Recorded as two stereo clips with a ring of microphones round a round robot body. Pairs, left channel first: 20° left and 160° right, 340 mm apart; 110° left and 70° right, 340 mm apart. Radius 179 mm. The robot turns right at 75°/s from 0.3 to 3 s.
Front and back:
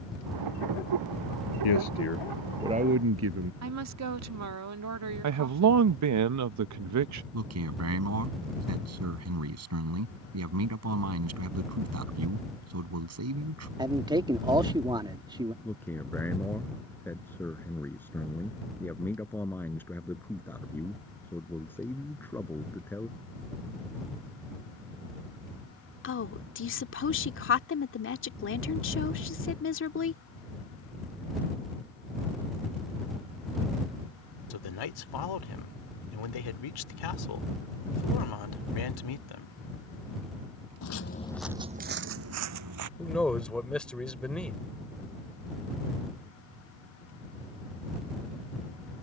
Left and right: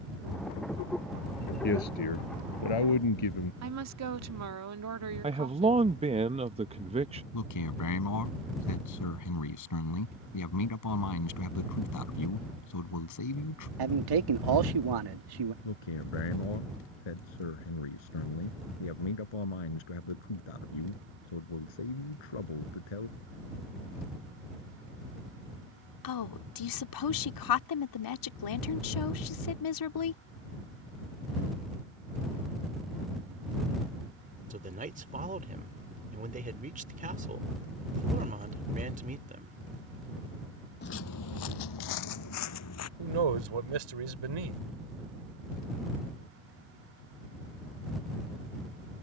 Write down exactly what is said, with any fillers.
Yes, dear, but I wouldn't give him... I must go tomorrow and order your I coffee. have long been of the conviction... Look here, Barrymore, said Sir Henry sternly. We have made up our minds to have the truth out of you, so it will save you trouble. Having taken all she wanted, she... Look here, Barrymore, said Sir Henry sternly. We have made up our minds to have the truth out of you, so it will save you trouble to tell... Oh, do you suppose she caught them at the Magic Lantern show? She said miserably. So the knights followed him, and when they had reached the castle, Florimond ran to meet them. Who knows what mysteries beneath?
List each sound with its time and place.
1.6 s a man speaking: 45° left; by 3.5 s 150° left
3.6 s a woman speaking: 110° right
5.2 s a man speaking: 135° right
7.3 s a man speaking: 155° left
13.8 s a man speaking: 80° right
15.6 s a man speaking: 105° left
26.0 s a woman speaking: 80° left
34.5 s a man speaking: straight ahead
40.8 s footsteps: 55° left; by 42.9 s 160° left
43.0 s a man speaking: 65° right